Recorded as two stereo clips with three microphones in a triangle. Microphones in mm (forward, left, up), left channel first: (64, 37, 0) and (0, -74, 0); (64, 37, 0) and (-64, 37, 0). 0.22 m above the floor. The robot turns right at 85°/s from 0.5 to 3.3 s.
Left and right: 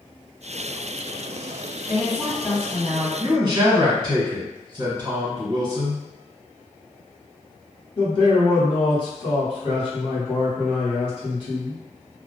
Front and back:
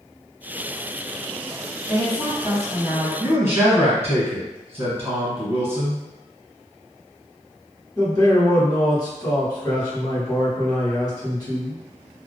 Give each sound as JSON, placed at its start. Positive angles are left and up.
{"t": 1.9, "sound": "a woman speaking", "azimuth_deg": -25, "distance_m": 1.6}
{"t": 3.2, "sound": "a man speaking", "azimuth_deg": -150, "distance_m": 1.5}
{"t": 8.0, "sound": "a man speaking", "azimuth_deg": 45, "distance_m": 1.3}